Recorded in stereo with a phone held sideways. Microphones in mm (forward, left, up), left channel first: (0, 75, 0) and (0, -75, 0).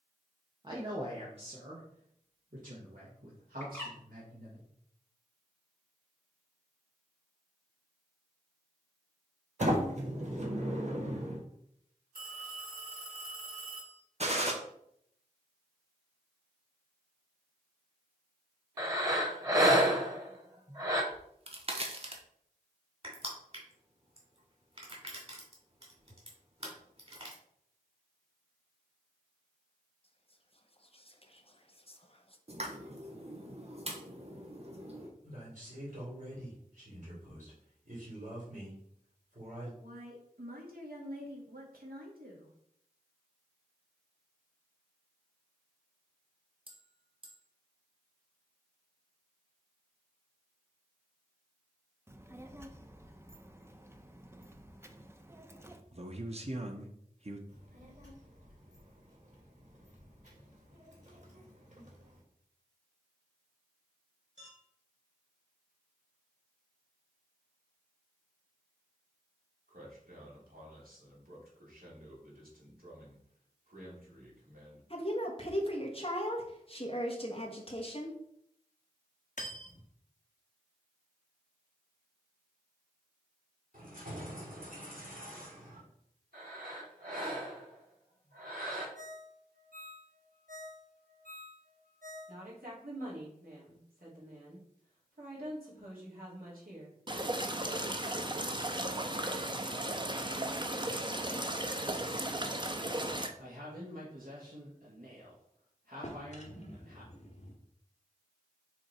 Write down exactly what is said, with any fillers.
I know I am, sir, returned Wang with obstinate magnanimity. I'm saved already, she interposed, if you love me, for I... Why, my dear young lady, what can I do? I don't know. Though he was young, he would... crashed down upon us, an abrupt crescendo of the distant drumming, peremptory command. Have you no pity for your child? She urged in agitation. Not exactly money, ma'am, said the man, for I don't suppose you have much here. I have in my possession a nail, half iron and half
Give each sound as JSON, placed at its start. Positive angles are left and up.
{"t": 0.6, "sound": "a man speaking", "side_deg": -35, "distance_m": 1.7}
{"t": 3.6, "sound": "a bird", "side_deg": 15, "distance_m": 2.5}
{"t": 9.6, "sound": "a sliding door", "side_deg": -50, "distance_m": 1.3}
{"t": 12.2, "sound": "a phone ringing", "side_deg": -85, "distance_m": 3.5}
{"t": 14.2, "sound": "a gunshot", "side_deg": -50, "distance_m": 0.9}
{"t": 18.8, "sound": "breathing", "side_deg": -25, "distance_m": 1.1}
{"t": 21.1, "sound": "a crack", "side_deg": -40, "distance_m": 1.0}
{"t": 23.0, "sound": "crushing", "side_deg": -40, "distance_m": 2.5}
{"t": 30.0, "sound": "whispering", "side_deg": 40, "distance_m": 0.8}
{"t": 32.5, "sound": "a pop", "side_deg": -45, "distance_m": 1.1}
{"t": 35.2, "sound": "a man speaking", "side_deg": -70, "distance_m": 3.0}
{"t": 39.8, "sound": "a woman speaking", "side_deg": -85, "distance_m": 2.0}
{"t": 46.7, "sound": "a bell", "side_deg": -35, "distance_m": 1.1}
{"t": 52.1, "sound": "a child speaking", "side_deg": -15, "distance_m": 0.6}
{"t": 55.9, "sound": "a man speaking", "side_deg": -45, "distance_m": 0.9}
{"t": 57.5, "sound": "a child speaking", "side_deg": -55, "distance_m": 2.5}
{"t": 64.4, "sound": "a clink", "side_deg": -55, "distance_m": 3.0}
{"t": 69.7, "sound": "a man speaking", "side_deg": -80, "distance_m": 3.0}
{"t": 74.9, "sound": "a woman speaking", "side_deg": 40, "distance_m": 1.4}
{"t": 79.4, "sound": "cutlery clinking", "side_deg": 60, "distance_m": 1.2}
{"t": 83.7, "sound": "keys jangling", "side_deg": -70, "distance_m": 3.0}
{"t": 86.3, "sound": "breathing", "side_deg": -90, "distance_m": 2.5}
{"t": 89.0, "sound": "a ringtone", "side_deg": -60, "distance_m": 1.5}
{"t": 92.3, "sound": "a woman speaking", "side_deg": -85, "distance_m": 3.0}
{"t": 97.1, "sound": "dripping", "side_deg": -30, "distance_m": 0.6}
{"t": 103.4, "sound": "a man speaking", "side_deg": -80, "distance_m": 1.7}
{"t": 106.0, "sound": "a drawer", "side_deg": 50, "distance_m": 1.1}